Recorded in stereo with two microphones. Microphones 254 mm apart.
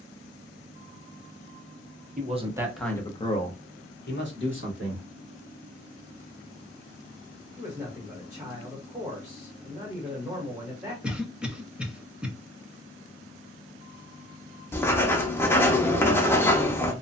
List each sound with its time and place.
2.2 s a man speaking: 35° right (ahead or behind), 0.7 m; by 5.0 s 55° left (ahead or behind), 1.7 m
7.6 s a man speaking: 10° right (ahead or behind), 1.0 m
11.0 s a cough: 5° right (ahead or behind), 0.6 m
14.7 s writing: 10° left (ahead or behind), 0.5 m